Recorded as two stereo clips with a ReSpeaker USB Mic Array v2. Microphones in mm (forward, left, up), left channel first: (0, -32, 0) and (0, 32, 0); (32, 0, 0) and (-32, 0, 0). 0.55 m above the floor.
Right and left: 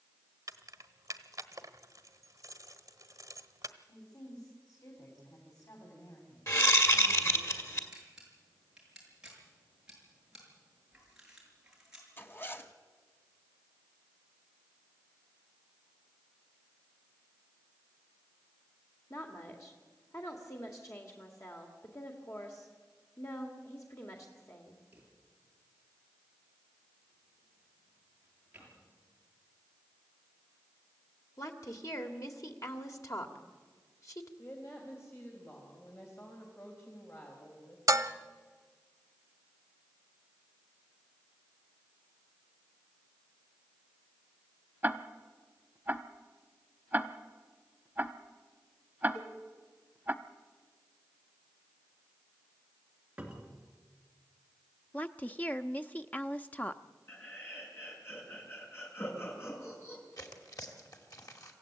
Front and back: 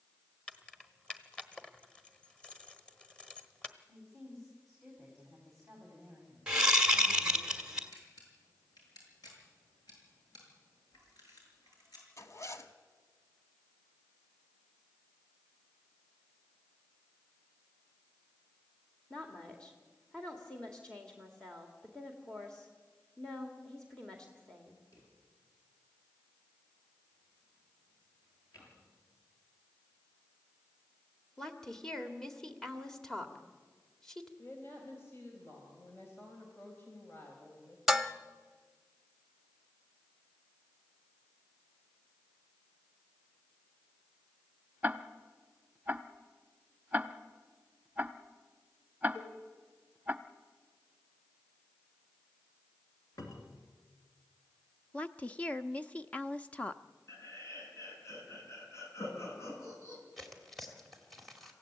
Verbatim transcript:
It seems stupid to have discovered America. What a great country. Not much. I don't see much change myself, but then of course, no, he's pretty much the same. Like to hear Missy Alice talk. She We had not been seated long when I saw an approaching arrival with like to hear Missy Alice talk.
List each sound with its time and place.
0.5 s keys jangling: 75° left, 1.3 m
3.9 s a woman speaking: 85° right, 4 m
6.5 s a whoosh: 105° right, 1.9 m
7.9 s a camera shutter: 10° left, 7 m
12.2 s a zipper: 40° right, 1.1 m
19.1 s a woman speaking: 75° right, 2 m
24.9 s a drawer: 25° left, 7.5 m
31.4 s a woman speaking: 80° right, 1.9 m
34.4 s a woman speaking: 50° right, 3.5 m
37.9 s dishes clattering: 95° left, 0.9 m
44.8 s ticking: 125° left, 0.8 m
49.1 s a cowbell: 45° right, 5 m
53.2 s a cupboard door: 15° left, 2.5 m
54.9 s a woman speaking: 50° right, 0.7 m
57.1 s laughter: 40° right, 7 m
60.2 s tearing paper: 85° right, 2.5 m